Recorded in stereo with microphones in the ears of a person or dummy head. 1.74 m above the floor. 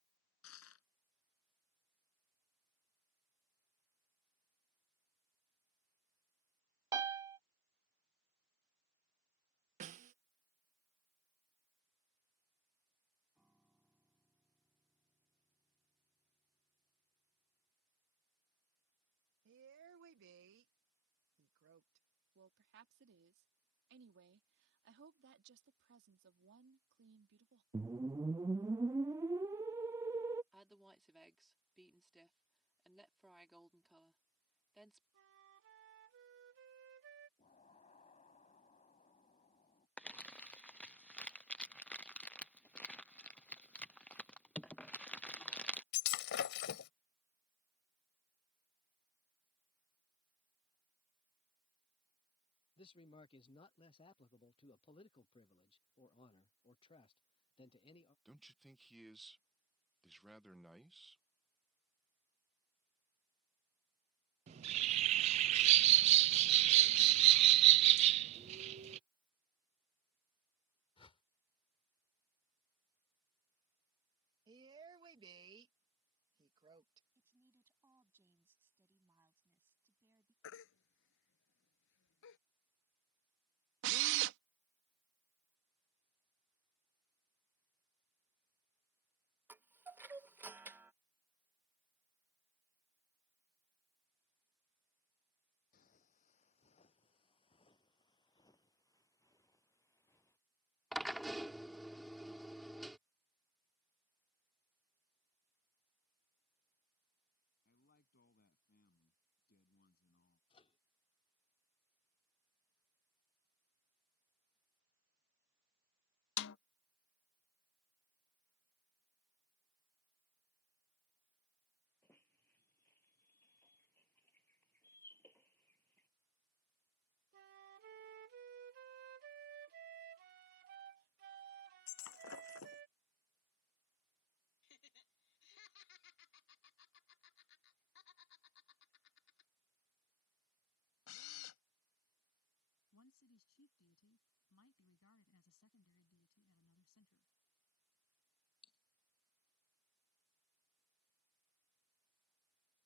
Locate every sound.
0.4 s crushing: 85° left
6.9 s a piano: 20° right (ahead or behind)
9.8 s a snare drum: 40° right (ahead or behind)
13.3 s a piano: 5° right (ahead or behind)
19.4 s a woman speaking: 70° right (ahead or behind)
22.4 s a woman speaking: 65° right (ahead or behind)
27.7 s a whoosh: 15° right (ahead or behind)
30.5 s a woman speaking: 5° right (ahead or behind)
35.1 s a flute: 65° right (ahead or behind)
37.4 s an explosion: 35° left (ahead or behind)
40.0 s crumpling: 5° left (ahead or behind)
45.9 s breaking glass: 55° left (ahead or behind)
52.8 s a man speaking: 30° left (ahead or behind)
58.2 s a man speaking: centre (ahead or behind)
64.5 s a bird: 35° right (ahead or behind)
71.0 s a whoosh: 25° left (ahead or behind)
74.5 s a woman speaking: 25° right (ahead or behind)
77.2 s a woman speaking: 15° right (ahead or behind)
80.4 s a baby crying: 70° left (ahead or behind)
83.8 s a drill: 70° right (ahead or behind)
89.5 s a chime: 10° right (ahead or behind)
95.7 s footsteps: 45° left (ahead or behind); by 100.4 s 15° left (ahead or behind)
100.9 s a drill: centre (ahead or behind)
107.7 s a man speaking: 50° left (ahead or behind)
110.5 s a microwave: 25° left (ahead or behind)
116.4 s a snare drum: 65° left (ahead or behind)
122.0 s a squeak: 10° left (ahead or behind)
127.3 s a flute: 55° right (ahead or behind)
131.9 s breaking glass: 80° left
134.6 s laughter: 65° left (ahead or behind)
141.1 s a drill: 80° left
142.9 s a woman speaking: 85° left
148.6 s a dropped coin: 25° left (ahead or behind)